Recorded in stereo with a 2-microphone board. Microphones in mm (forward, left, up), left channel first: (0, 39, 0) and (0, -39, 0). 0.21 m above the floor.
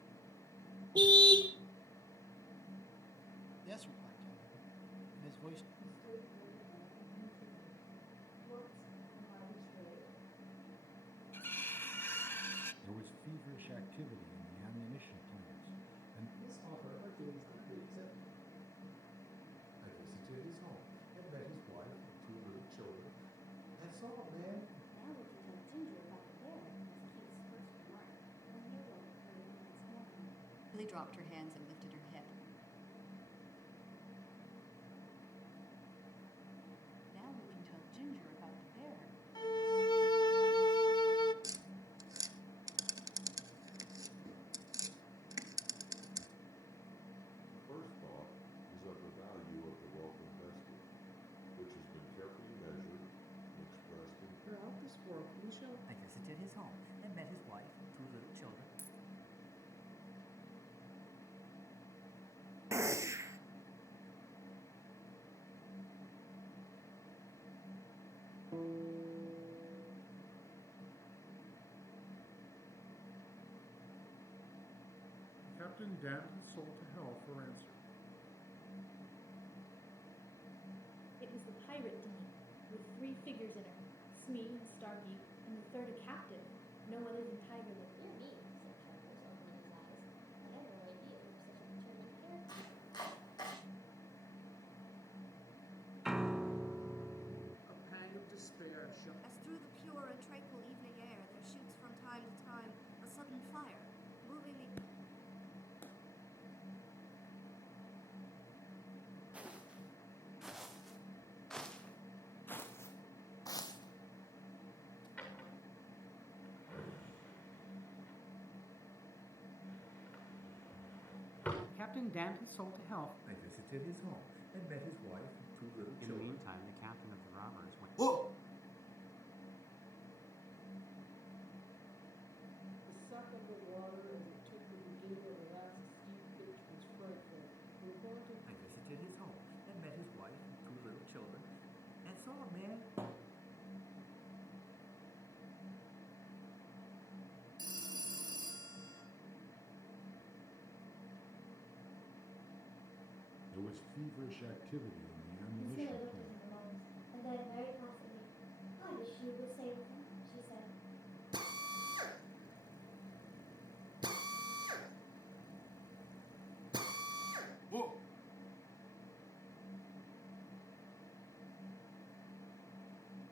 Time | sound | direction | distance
0.9 | a car horn | 75° right (ahead or behind) | 2 m
3.6 | a man speaking | centre (ahead or behind) | 1.1 m
5.8 | a woman speaking | 55° left (ahead or behind) | 9.5 m
11.3 | cutlery clinking | 30° left (ahead or behind) | 0.6 m
12.8 | a man speaking | 25° right (ahead or behind) | 1.3 m
16.4 | a man speaking | 60° right (ahead or behind) | 9.5 m
19.8 | a man speaking | 70° right (ahead or behind) | 7.5 m
24.9 | a woman speaking | 30° left (ahead or behind) | 5.5 m
30.7 | a woman speaking | 5° right (ahead or behind) | 2 m
37.1 | a woman speaking | 10° right (ahead or behind) | 1.9 m
39.4 | a violin | 65° left (ahead or behind) | 0.7 m
41.4 | tapping | 50° right (ahead or behind) | 0.7 m
47.5 | a man speaking | 55° left (ahead or behind) | 4 m
54.5 | a woman speaking | 50° right (ahead or behind) | 3.5 m
55.9 | a man speaking | 35° right (ahead or behind) | 1.9 m
58.8 | a dropped coin | 30° left (ahead or behind) | 1.0 m
62.7 | a gunshot | 40° right (ahead or behind) | 1.1 m
68.5 | a guitar | 55° right (ahead or behind) | 3 m
75.5 | a man speaking | 25° left (ahead or behind) | 2.5 m
81.2 | a woman speaking | 25° left (ahead or behind) | 5 m
88.0 | a woman speaking | 65° right (ahead or behind) | 5.5 m
92.5 | chopping | 60° left (ahead or behind) | 9 m
96.0 | a piano | 10° right (ahead or behind) | 0.5 m
97.7 | a woman speaking | 45° left (ahead or behind) | 3 m
99.2 | a woman speaking | 5° left (ahead or behind) | 1.9 m
104.8 | an explosion | 25° left (ahead or behind) | 1.0 m
109.3 | footsteps | 15° right (ahead or behind) | 4 m
115.2 | a drawer | 20° left (ahead or behind) | 7.5 m
121.7 | a man speaking | 20° left (ahead or behind) | 1.7 m
123.3 | a man speaking | 30° right (ahead or behind) | 4 m
126.0 | a man speaking | 40° right (ahead or behind) | 1.7 m
128.0 | a shout | 50° left (ahead or behind) | 2 m
132.9 | a woman speaking | 75° right (ahead or behind) | 4.5 m
138.5 | a man speaking | 25° right (ahead or behind) | 3 m
143.0 | a thud | 30° right (ahead or behind) | 3 m
147.6 | a phone ringing | 65° right (ahead or behind) | 3 m
153.5 | a man speaking | centre (ahead or behind) | 2 m
155.6 | a woman speaking | 65° left (ahead or behind) | 8.5 m
161.3 | a drill | 70° right (ahead or behind) | 3 m
167.7 | a shout | 20° left (ahead or behind) | 1.8 m